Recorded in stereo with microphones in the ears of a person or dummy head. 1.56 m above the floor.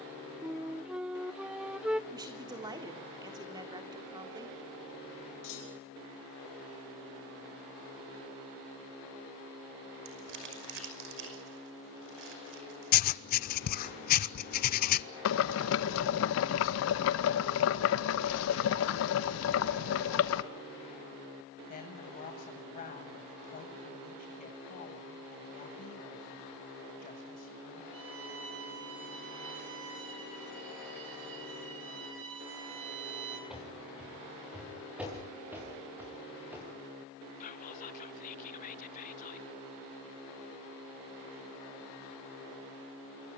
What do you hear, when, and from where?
0.4 s a flute: 5° right (ahead or behind), 0.6 m
2.1 s a woman speaking: 20° right (ahead or behind), 3.5 m
5.4 s a clunk: 65° left (ahead or behind), 6 m
10.1 s crumpling: 60° right (ahead or behind), 5.5 m
12.9 s writing: 40° left (ahead or behind), 0.6 m
15.2 s boiling: 55° left (ahead or behind), 1.1 m
21.7 s a woman speaking: 40° left (ahead or behind), 7.5 m
27.9 s a violin: 70° right (ahead or behind), 7 m
33.5 s running footsteps: centre (ahead or behind), 9.5 m; by 36.6 s 10° right (ahead or behind), 10.5 m
37.4 s whispering: 45° left (ahead or behind), 0.8 m